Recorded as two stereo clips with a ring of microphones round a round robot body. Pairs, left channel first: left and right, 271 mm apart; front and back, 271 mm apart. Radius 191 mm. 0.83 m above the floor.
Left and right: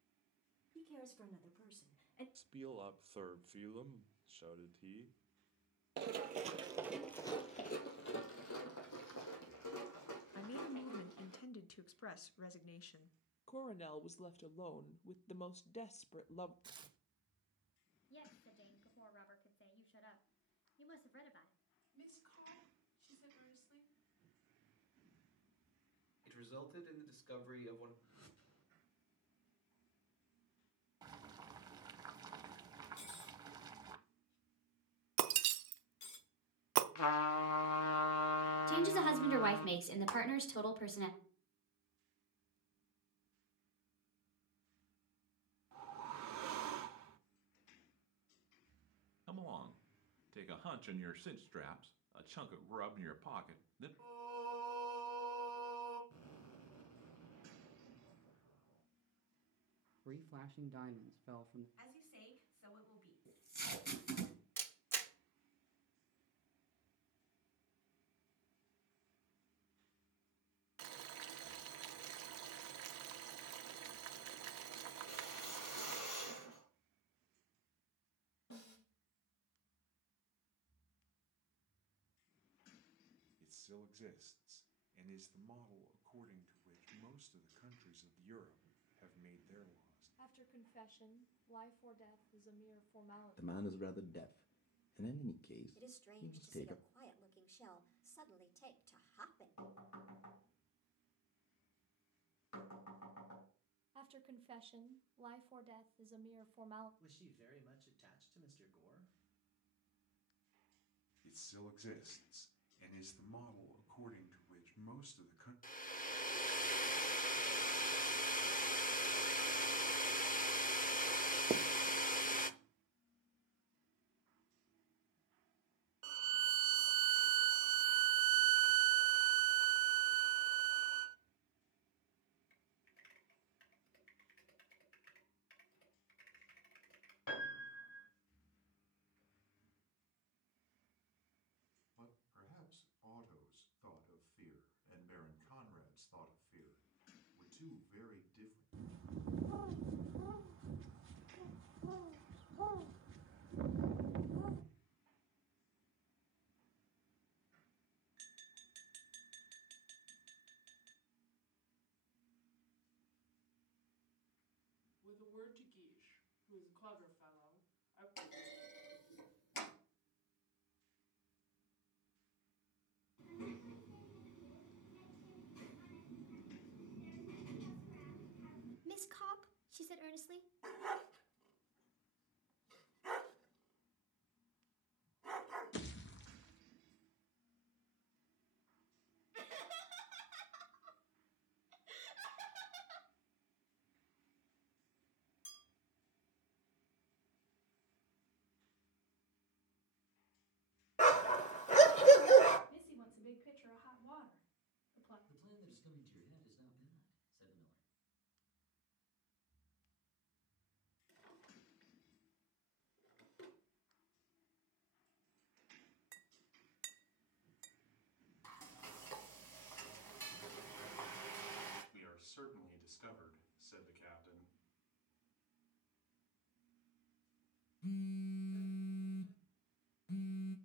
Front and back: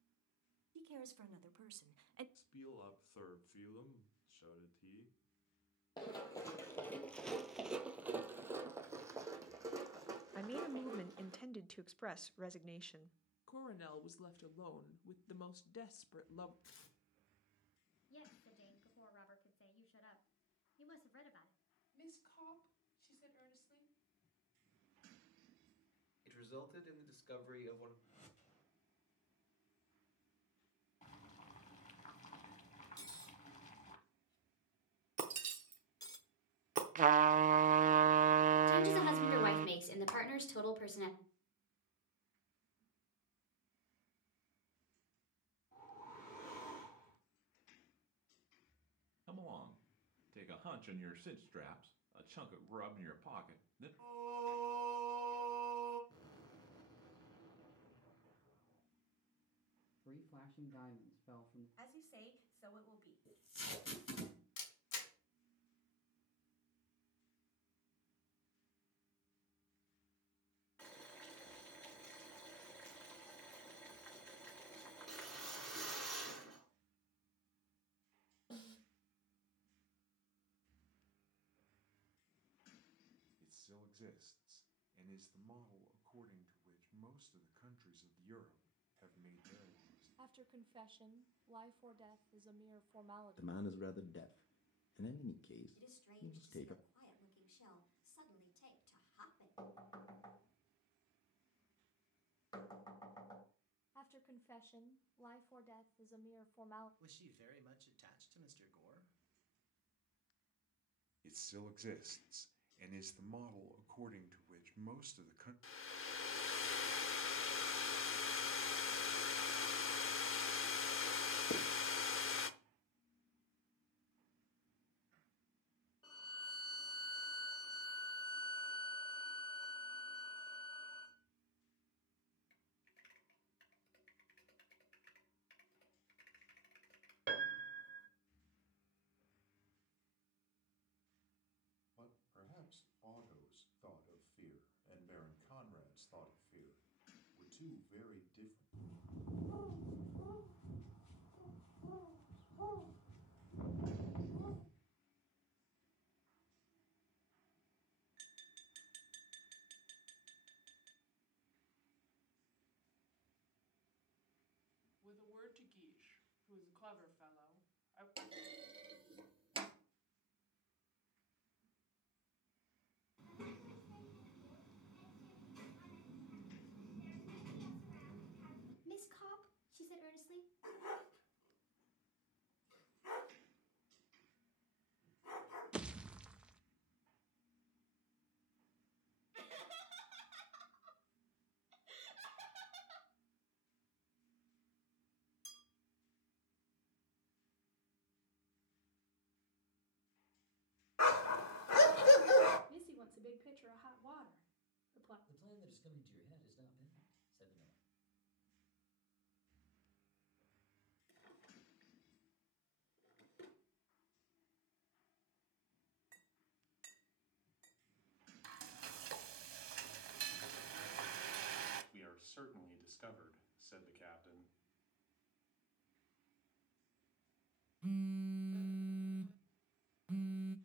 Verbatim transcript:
He cares for another person, and... Spiel ab, Sir Phelim, shouted he. I made a movement intended to express resignation. Coronel was left alone with the most desperate love... Yes, said Jane, before Robert could say, you shut up. You must have read about it. Miss Cobb, she said earnestly. It resulted in the discovery of one... Changes a husband or wife makes in the partner's total personality. Come along. Take a hunch on your cinch straps, a chunk of grub in your pocket, then... Three flashing diamonds fell from... As you say, so it will be. It still exists, and is the model according to which most of the countries of Europe have made their laws. After confession, life or death is a mere formality. The man is rather deaf, and in any case, it is strange to see a quiet-looking shell suddenly take to hopping. After confession, life or death is a mere formality. Was she very much attached to Mister Gore? It still exists, and is the model according to which most of the country... But perhaps Otto's thought of fear and Baron Conrad's thought of fear were two very different. With a word to Guiche, who is a clever fellow, I... Miss Cobb, she said earnestly. Missy wants a big pitcher of hot water. The plan. The plan that is coming to your head is not bad, said the miller. We are certainly discovered, said the captain.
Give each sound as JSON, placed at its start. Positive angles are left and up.
{"t": 0.8, "sound": "a woman speaking", "azimuth_deg": 180, "distance_m": 1.6}
{"t": 2.4, "sound": "a man speaking", "azimuth_deg": -20, "distance_m": 1.0}
{"t": 6.0, "sound": "running footsteps", "azimuth_deg": -70, "distance_m": 1.0}
{"t": 10.3, "sound": "a woman speaking", "azimuth_deg": 85, "distance_m": 0.5}
{"t": 13.5, "sound": "a woman speaking", "azimuth_deg": 25, "distance_m": 0.5}
{"t": 16.6, "sound": "tearing paper", "azimuth_deg": -20, "distance_m": 0.9}
{"t": 18.1, "sound": "a woman speaking", "azimuth_deg": 40, "distance_m": 1.2}
{"t": 21.9, "sound": "a woman speaking", "azimuth_deg": 55, "distance_m": 5.0}
{"t": 26.2, "sound": "a man speaking", "azimuth_deg": 50, "distance_m": 3.5}
{"t": 28.0, "sound": "a whoosh", "azimuth_deg": 65, "distance_m": 2.5}
{"t": 31.0, "sound": "boiling", "azimuth_deg": -30, "distance_m": 0.7}
{"t": 33.0, "sound": "cutlery clinking", "azimuth_deg": 75, "distance_m": 1.4}
{"t": 35.2, "sound": "breaking glass", "azimuth_deg": -115, "distance_m": 0.5}
{"t": 37.0, "sound": "a trumpet", "azimuth_deg": 115, "distance_m": 0.5}
{"t": 38.7, "sound": "a woman speaking", "azimuth_deg": 45, "distance_m": 2.5}
{"t": 40.1, "sound": "a clap", "azimuth_deg": 60, "distance_m": 2.5}
{"t": 45.7, "sound": "a whoosh", "azimuth_deg": -70, "distance_m": 1.1}
{"t": 49.3, "sound": "a man speaking", "azimuth_deg": -125, "distance_m": 0.6}
{"t": 54.0, "sound": "singing", "azimuth_deg": -150, "distance_m": 1.6}
{"t": 56.1, "sound": "an explosion", "azimuth_deg": 75, "distance_m": 3.5}
{"t": 60.0, "sound": "a man speaking", "azimuth_deg": -65, "distance_m": 0.7}
{"t": 61.8, "sound": "a woman speaking", "azimuth_deg": 80, "distance_m": 4.0}
{"t": 63.2, "sound": "tape being pulled", "azimuth_deg": 40, "distance_m": 4.0}
{"t": 64.6, "sound": "a camera shutter", "azimuth_deg": 10, "distance_m": 2.0}
{"t": 70.8, "sound": "boiling", "azimuth_deg": -85, "distance_m": 1.1}
{"t": 75.0, "sound": "a whoosh", "azimuth_deg": 90, "distance_m": 5.0}
{"t": 78.5, "sound": "a snare drum", "azimuth_deg": 70, "distance_m": 5.0}
{"t": 83.4, "sound": "a man speaking", "azimuth_deg": -125, "distance_m": 0.8}
{"t": 90.2, "sound": "a woman speaking", "azimuth_deg": 120, "distance_m": 1.0}
{"t": 93.4, "sound": "a man speaking", "azimuth_deg": 40, "distance_m": 0.6}
{"t": 95.8, "sound": "a woman speaking", "azimuth_deg": 10, "distance_m": 2.5}
{"t": 99.6, "sound": "knocking", "azimuth_deg": 75, "distance_m": 3.0}
{"t": 104.0, "sound": "a woman speaking", "azimuth_deg": -65, "distance_m": 0.9}
{"t": 107.0, "sound": "a man speaking", "azimuth_deg": 180, "distance_m": 1.2}
{"t": 111.2, "sound": "a man speaking", "azimuth_deg": 125, "distance_m": 1.2}
{"t": 115.6, "sound": "a hair dryer", "azimuth_deg": 35, "distance_m": 0.7}
{"t": 121.5, "sound": "writing", "azimuth_deg": -30, "distance_m": 0.8}
{"t": 126.0, "sound": "a violin", "azimuth_deg": -80, "distance_m": 0.6}
{"t": 132.5, "sound": "typing on a keyboard", "azimuth_deg": 50, "distance_m": 4.0}
{"t": 137.3, "sound": "a piano", "azimuth_deg": 130, "distance_m": 2.0}
{"t": 142.0, "sound": "a man speaking", "azimuth_deg": 70, "distance_m": 4.0}
{"t": 148.7, "sound": "a bird", "azimuth_deg": -45, "distance_m": 1.2}
{"t": 158.2, "sound": "tapping", "azimuth_deg": -140, "distance_m": 0.9}
{"t": 165.0, "sound": "a woman speaking", "azimuth_deg": 95, "distance_m": 5.0}
{"t": 168.2, "sound": "a clunk", "azimuth_deg": 110, "distance_m": 2.5}
{"t": 173.2, "sound": "a child speaking", "azimuth_deg": 90, "distance_m": 4.0}
{"t": 178.8, "sound": "a woman speaking", "azimuth_deg": -50, "distance_m": 1.2}
{"t": 180.6, "sound": "a dog barking", "azimuth_deg": 0, "distance_m": 2.0}
{"t": 185.7, "sound": "a pop", "azimuth_deg": 95, "distance_m": 0.7}
{"t": 189.3, "sound": "laughter", "azimuth_deg": -130, "distance_m": 1.0}
{"t": 195.4, "sound": "a bell", "azimuth_deg": 65, "distance_m": 2.5}
{"t": 201.0, "sound": "a dog barking", "azimuth_deg": 25, "distance_m": 1.3}
{"t": 202.7, "sound": "a woman speaking", "azimuth_deg": 110, "distance_m": 3.0}
{"t": 205.3, "sound": "a man speaking", "azimuth_deg": 70, "distance_m": 5.5}
{"t": 211.1, "sound": "a drawer", "azimuth_deg": 50, "distance_m": 4.5}
{"t": 216.1, "sound": "a clink", "azimuth_deg": -110, "distance_m": 0.8}
{"t": 218.4, "sound": "frying", "azimuth_deg": 170, "distance_m": 0.9}
{"t": 221.9, "sound": "a man speaking", "azimuth_deg": 85, "distance_m": 5.0}
{"t": 227.8, "sound": "a phone buzzing", "azimuth_deg": 100, "distance_m": 0.7}